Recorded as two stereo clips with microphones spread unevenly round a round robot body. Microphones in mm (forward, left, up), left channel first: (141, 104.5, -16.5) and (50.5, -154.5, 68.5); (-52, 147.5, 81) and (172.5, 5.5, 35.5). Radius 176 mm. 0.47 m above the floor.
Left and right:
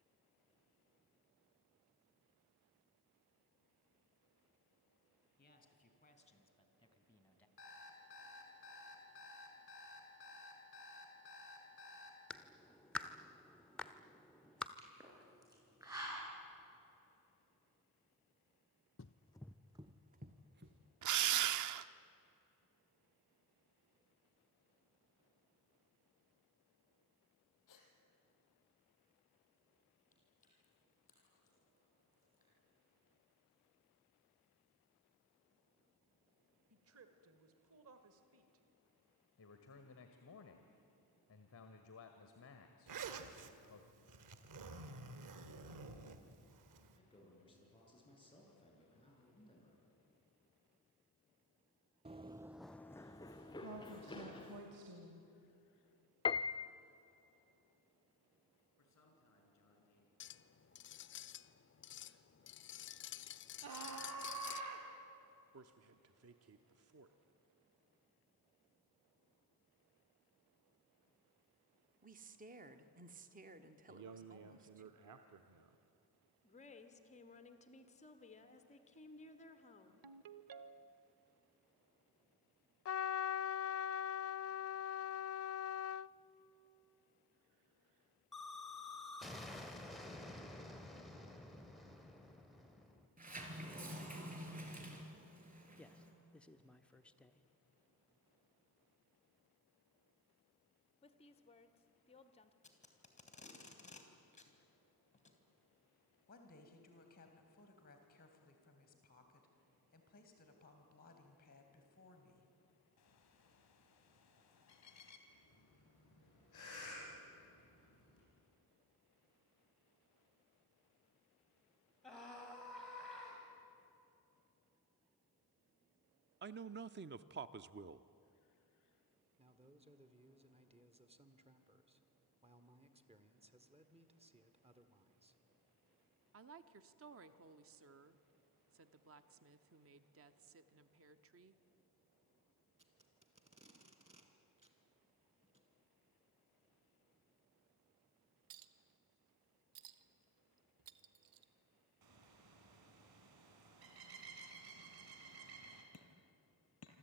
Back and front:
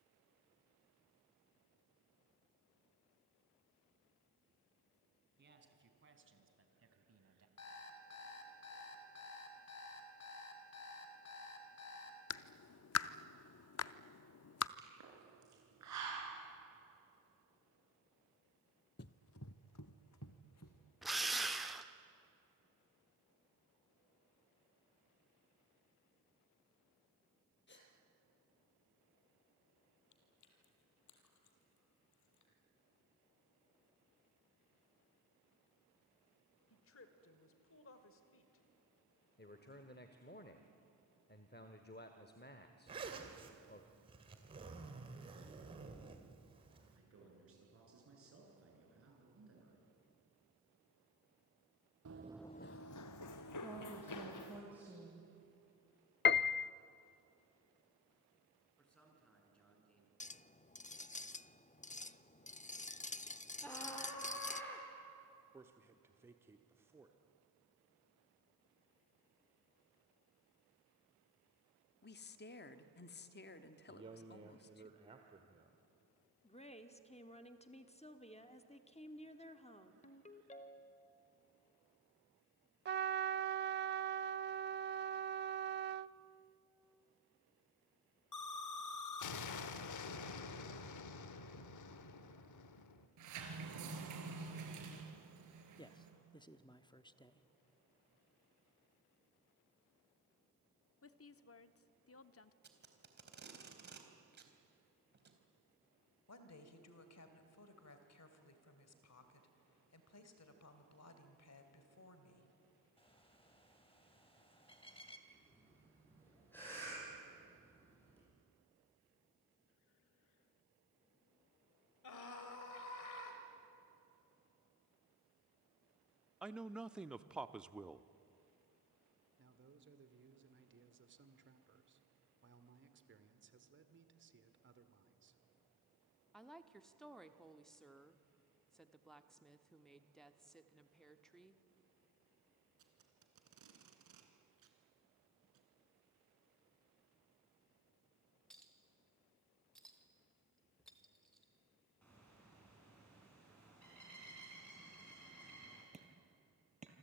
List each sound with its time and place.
5.4 s a man speaking: 20° left, 4 m; by 7.5 s 10° right, 3 m
7.6 s an alarm clock: 120° left, 3 m
12.3 s a clap: 140° left, 0.7 m
14.8 s a pop: 30° right, 7 m
19.0 s running footsteps: 125° left, 0.6 m; by 20.8 s 165° right, 1.9 m
21.0 s a drill: 110° right, 0.8 m
27.7 s a gasp: 100° left, 3.5 m
30.1 s chewing: 140° left, 3 m
36.7 s a woman speaking: 165° right, 1.6 m
39.4 s a man speaking: 90° left, 1.6 m
42.9 s a zipper: 100° right, 1.8 m
47.0 s a man speaking: straight ahead, 8.5 m
52.0 s running footsteps: 70° right, 0.6 m; by 54.6 s 150° left, 3 m
53.6 s a woman speaking: 115° right, 2.5 m
56.2 s a piano: 100° left, 0.5 m
58.8 s a man speaking: 60° left, 6.5 m
60.2 s a clink: 80° left, 0.7 m
63.6 s a scream: 120° right, 1.9 m
65.5 s a man speaking: 90° right, 1.1 m
72.0 s a woman speaking: straight behind, 1.1 m
73.9 s a man speaking: 95° right, 1.2 m
76.4 s a woman speaking: 80° left, 1.6 m
80.0 s a ringtone: 140° right, 0.7 m
82.8 s a trumpet: 25° left, 0.6 m
88.3 s an explosion: 155° left, 1.1 m
93.2 s a sliding door: 50° right, 4.5 m
95.8 s a man speaking: 75° left, 1.0 m
101.0 s a woman speaking: 120° left, 1.1 m
102.6 s tape being pulled: 15° left, 3.5 m
106.3 s a woman speaking: 125° left, 3 m
113.0 s a bird: 75° left, 3 m
115.3 s breathing: 65° left, 9.5 m
122.0 s a scream: 155° left, 2 m
126.4 s a man speaking: 80° right, 0.7 m
129.4 s a man speaking: 30° right, 2.0 m
136.3 s a woman speaking: 105° right, 1.1 m
142.8 s tape being pulled: 40° right, 3 m
148.5 s a clink: 120° right, 1.1 m
152.0 s a bird: 125° right, 3.5 m
155.9 s hammering: 35° left, 3 m